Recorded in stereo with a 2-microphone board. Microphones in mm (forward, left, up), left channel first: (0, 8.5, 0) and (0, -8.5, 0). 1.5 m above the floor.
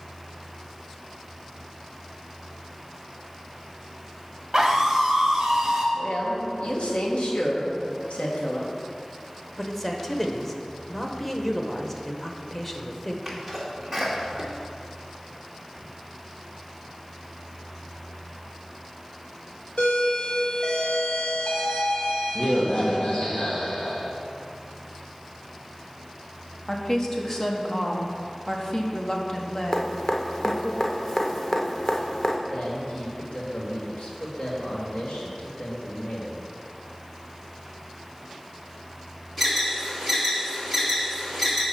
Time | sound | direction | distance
4.5 | a scream | 25° right (ahead or behind) | 3 m
6.0 | a woman speaking | 85° left | 1.6 m
9.6 | a man speaking | 20° left (ahead or behind) | 1.0 m
13.2 | a sneeze | 5° right (ahead or behind) | 2.5 m
19.8 | a doorbell | 55° left (ahead or behind) | 1.5 m
26.7 | a woman speaking | 20° left (ahead or behind) | 1.2 m
29.7 | dripping | 30° left (ahead or behind) | 1.0 m
32.5 | a man speaking | 65° left (ahead or behind) | 2.5 m
39.4 | an alarm | 5° left (ahead or behind) | 3.5 m